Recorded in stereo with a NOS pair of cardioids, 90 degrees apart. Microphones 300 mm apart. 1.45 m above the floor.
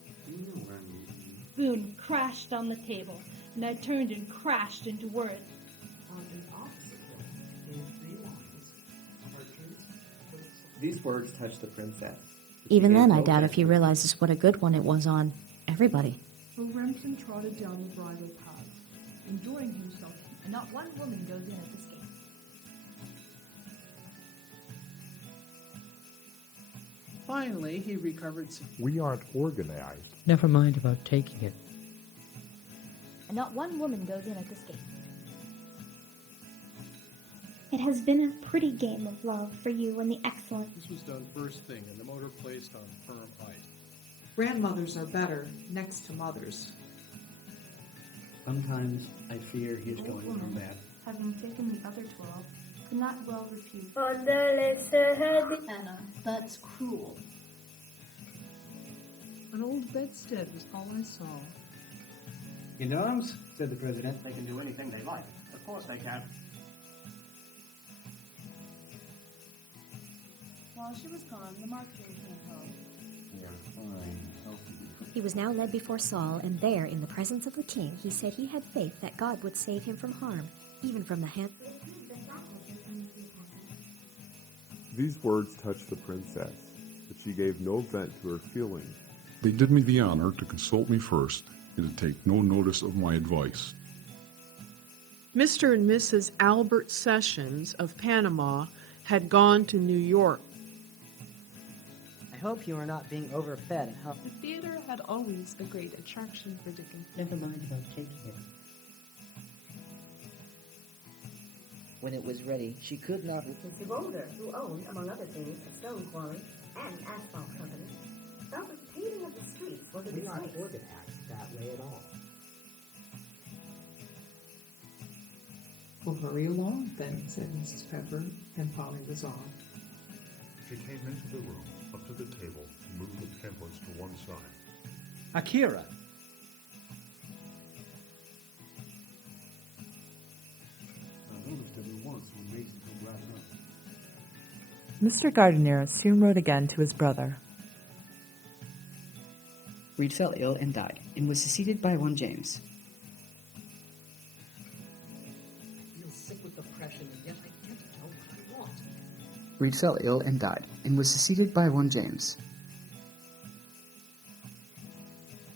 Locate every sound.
0.3 s a man speaking: 45° right, 3 m
1.6 s a woman speaking: 20° right, 2 m
6.1 s a woman speaking: 25° right, 6.5 m
10.8 s a man speaking: 25° right, 3 m
12.7 s a woman speaking: 60° right, 0.8 m
16.6 s a woman speaking: 55° right, 1.8 m
20.4 s a woman speaking: 55° right, 1.6 m
27.3 s a woman speaking: straight ahead, 2.5 m
28.8 s a man speaking: 10° left, 0.6 m
30.3 s a man speaking: 65° left, 0.5 m
33.3 s a woman speaking: straight ahead, 1.1 m
37.7 s a woman speaking: 25° right, 1.3 m
40.8 s a man speaking: 35° left, 1.5 m
44.4 s a woman speaking: 35° left, 2 m
48.5 s a man speaking: 25° left, 3.5 m
49.9 s a woman speaking: 70° right, 2.5 m
54.0 s singing: 5° left, 4 m
55.7 s a woman speaking: 5° right, 8.5 m
59.5 s a woman speaking: 50° left, 2 m
62.8 s a man speaking: 30° left, 3 m
64.2 s a man speaking: 15° right, 9 m
70.8 s a woman speaking: straight ahead, 8.5 m
73.3 s a man speaking: 15° left, 8 m
75.2 s a woman speaking: 55° right, 0.7 m
81.6 s a woman speaking: 40° right, 6 m
84.9 s a man speaking: 10° left, 0.5 m
89.4 s a man speaking: 55° right, 0.7 m
95.3 s a woman speaking: 45° right, 0.5 m
102.3 s a man speaking: straight ahead, 1.3 m
104.2 s a woman speaking: 65° left, 1.3 m
107.2 s a man speaking: 25° left, 3 m
112.0 s a man speaking: 30° right, 1.2 m
113.6 s a woman speaking: 5° right, 5 m
120.1 s a man speaking: straight ahead, 4.5 m
126.1 s a woman speaking: 30° left, 2 m
130.7 s a man speaking: straight ahead, 4.5 m
135.3 s a man speaking: 65° right, 1.1 m
141.3 s a man speaking: 30° left, 7.5 m
145.0 s a woman speaking: 5° right, 0.6 m
150.0 s a man speaking: 25° left, 1.3 m
155.8 s a man speaking: 35° left, 5.5 m
159.6 s a man speaking: 10° right, 1.0 m